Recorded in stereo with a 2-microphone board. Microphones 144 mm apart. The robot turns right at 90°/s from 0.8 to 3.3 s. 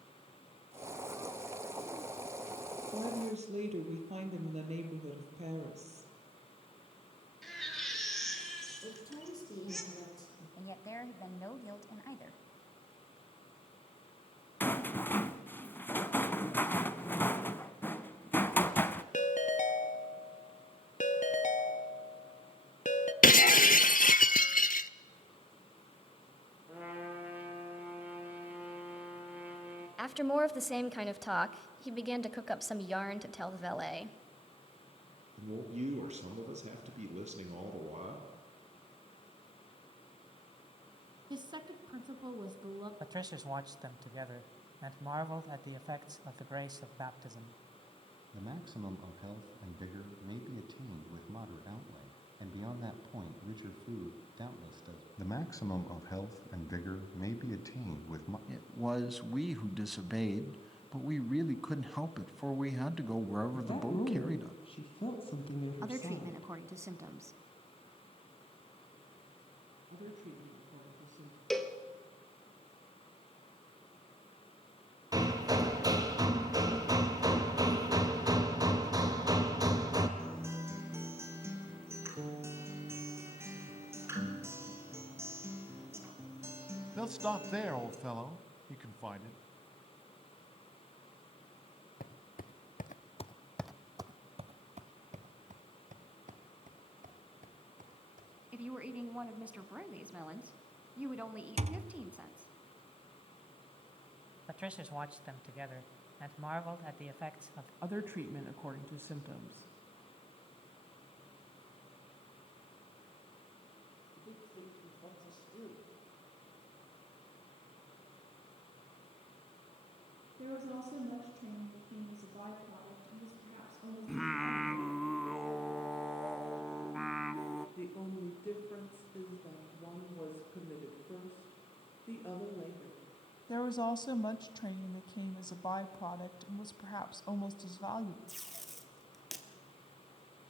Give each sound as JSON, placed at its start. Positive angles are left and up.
{"t": 2.9, "sound": "a woman speaking", "azimuth_deg": -160, "distance_m": 4.5}
{"t": 7.4, "sound": "a baby crying", "side_deg": 0, "distance_m": 4.5}
{"t": 8.8, "sound": "a woman speaking", "side_deg": 25, "distance_m": 7.0}
{"t": 10.6, "sound": "a woman speaking", "side_deg": 20, "distance_m": 1.4}
{"t": 14.6, "sound": "a rattle", "side_deg": 15, "distance_m": 1.0}
{"t": 19.1, "sound": "a ringtone", "side_deg": 60, "distance_m": 1.0}
{"t": 23.2, "sound": "breaking glass", "side_deg": 75, "distance_m": 0.6}
{"t": 26.7, "sound": "a trumpet", "side_deg": -10, "distance_m": 4.0}
{"t": 30.0, "sound": "a woman speaking", "side_deg": 0, "distance_m": 1.0}
{"t": 35.4, "sound": "a man speaking", "side_deg": -50, "distance_m": 3.5}
{"t": 41.3, "sound": "a woman speaking", "side_deg": -30, "distance_m": 1.9}
{"t": 43.0, "sound": "a man speaking", "side_deg": -30, "distance_m": 1.2}
{"t": 48.3, "sound": "a man speaking", "side_deg": -30, "distance_m": 1.7}
{"t": 55.2, "sound": "a man speaking", "side_deg": 25, "distance_m": 1.5}
{"t": 58.5, "sound": "a man speaking", "side_deg": 0, "distance_m": 1.4}
{"t": 63.5, "sound": "a woman speaking", "side_deg": 40, "distance_m": 2.0}
{"t": 65.8, "sound": "a woman speaking", "side_deg": -20, "distance_m": 1.6}
{"t": 69.9, "sound": "a woman speaking", "side_deg": -60, "distance_m": 3.0}
{"t": 71.5, "sound": "a cowbell", "side_deg": 5, "distance_m": 2.5}
{"t": 75.1, "sound": "hammering", "side_deg": -25, "distance_m": 2.5}
{"t": 80.2, "sound": "a guitar", "side_deg": -20, "distance_m": 4.0}
{"t": 87.0, "sound": "a man speaking", "side_deg": -5, "distance_m": 1.4}
{"t": 92.0, "sound": "footsteps", "side_deg": 85, "distance_m": 1.5}
{"t": 98.5, "sound": "a woman speaking", "side_deg": -10, "distance_m": 1.7}
{"t": 101.6, "sound": "a thud", "side_deg": -50, "distance_m": 0.7}
{"t": 104.5, "sound": "a man speaking", "side_deg": -10, "distance_m": 1.2}
{"t": 107.8, "sound": "a woman speaking", "side_deg": -15, "distance_m": 1.2}
{"t": 114.2, "sound": "a man speaking", "side_deg": 30, "distance_m": 5.5}
{"t": 120.4, "sound": "a woman speaking", "side_deg": -50, "distance_m": 4.0}
{"t": 124.1, "sound": "singing", "side_deg": 0, "distance_m": 1.2}
{"t": 127.8, "sound": "a woman speaking", "side_deg": 15, "distance_m": 6.0}
{"t": 133.5, "sound": "a woman speaking", "side_deg": 30, "distance_m": 1.1}
{"t": 138.3, "sound": "tape being pulled", "side_deg": 0, "distance_m": 2.5}